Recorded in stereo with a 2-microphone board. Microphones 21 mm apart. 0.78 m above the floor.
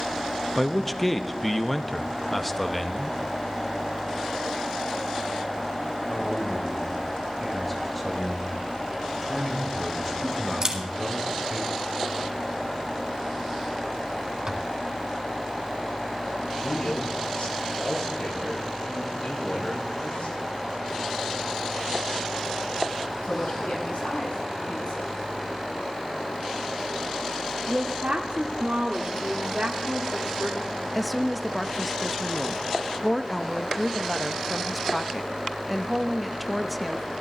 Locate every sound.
0.6 s a man speaking: 15° left (ahead or behind), 0.8 m
6.1 s a man speaking: 5° left (ahead or behind), 3.5 m
10.6 s a camera shutter: 30° right (ahead or behind), 3.5 m
16.5 s a man speaking: 55° left (ahead or behind), 8.5 m
23.2 s a woman speaking: 65° left (ahead or behind), 5.5 m
27.7 s a woman speaking: 65° right (ahead or behind), 1.6 m
30.9 s a woman speaking: centre (ahead or behind), 0.7 m